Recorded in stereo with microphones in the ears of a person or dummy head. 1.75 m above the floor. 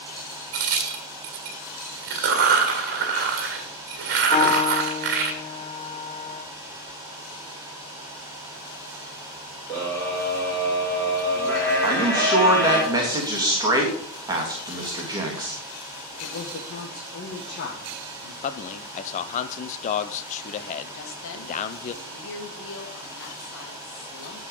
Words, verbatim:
Are you sure that message is straight? Asked Mister Jennings. It was the dog's only child. Suddenly, I saw Hanson's dogs shoot ahead. Downhill.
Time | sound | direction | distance
0.5 | a crack | 50° right (ahead or behind) | 2.0 m
4.3 | a piano | 35° left (ahead or behind) | 1.8 m
9.7 | a scream | 15° left (ahead or behind) | 5.5 m
11.8 | a man speaking | 15° right (ahead or behind) | 2.5 m
16.2 | a man speaking | 55° left (ahead or behind) | 1.7 m
18.4 | a man speaking | 40° left (ahead or behind) | 0.7 m
20.9 | a woman speaking | 75° left (ahead or behind) | 2 m